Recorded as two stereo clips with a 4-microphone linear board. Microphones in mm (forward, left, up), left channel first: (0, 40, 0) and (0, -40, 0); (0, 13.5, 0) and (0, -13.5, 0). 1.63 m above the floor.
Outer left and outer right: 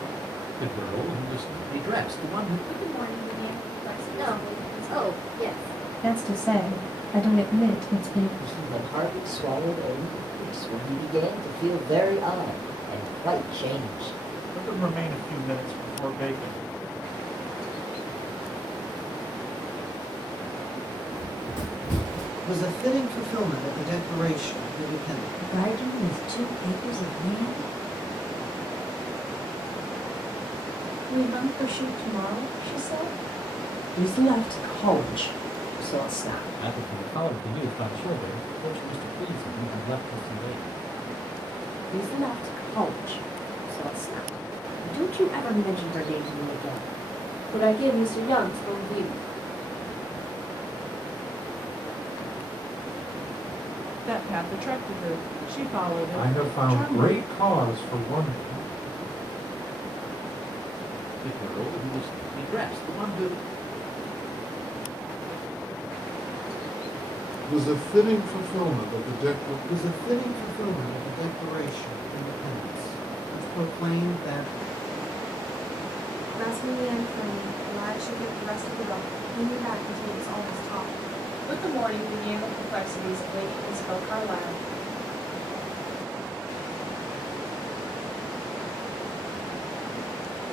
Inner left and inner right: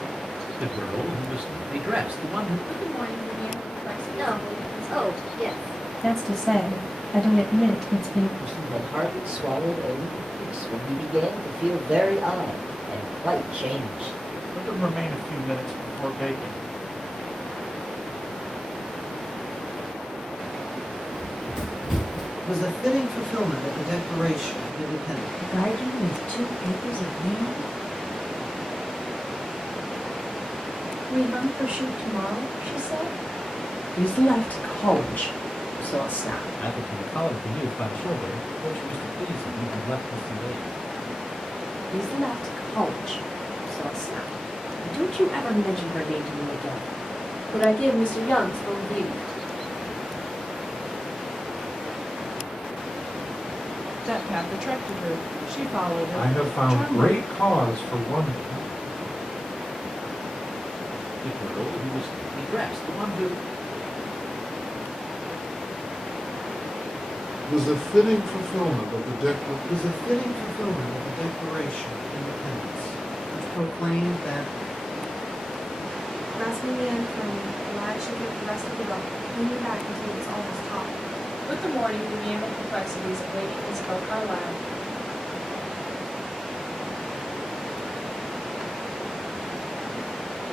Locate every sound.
0.6 s a man speaking: 50° right (ahead or behind), 0.7 m
2.7 s a woman speaking: 50° left (ahead or behind), 1.0 m
4.1 s a woman speaking: 50° right (ahead or behind), 0.8 m
6.0 s a woman speaking: 10° left (ahead or behind), 1.2 m
8.4 s a man speaking: 50° right (ahead or behind), 1.3 m
14.5 s a man speaking: 10° left (ahead or behind), 1.0 m
21.1 s running footsteps: 15° right (ahead or behind), 1.8 m; by 22.3 s 5° left (ahead or behind), 1.8 m
22.4 s a man speaking: 5° right (ahead or behind), 1.5 m
25.4 s a woman speaking: 65° left (ahead or behind), 0.9 m
31.1 s a woman speaking: 60° right (ahead or behind), 1.0 m
34.0 s a woman speaking: 75° left (ahead or behind), 0.9 m
36.6 s a man speaking: 80° left, 0.5 m
41.9 s a woman speaking: 25° left (ahead or behind), 0.7 m
47.5 s a woman speaking: 65° left (ahead or behind), 1.2 m
54.1 s a woman speaking: 15° right (ahead or behind), 0.6 m
56.1 s a man speaking: 75° left (ahead or behind), 1.2 m
61.2 s a man speaking: 10° left (ahead or behind), 1.2 m
67.5 s a man speaking: centre (ahead or behind), 1.1 m
69.7 s a man speaking: 50° left (ahead or behind), 0.9 m
76.4 s a woman speaking: 10° right (ahead or behind), 1.7 m
81.5 s a woman speaking: 10° left (ahead or behind), 1.0 m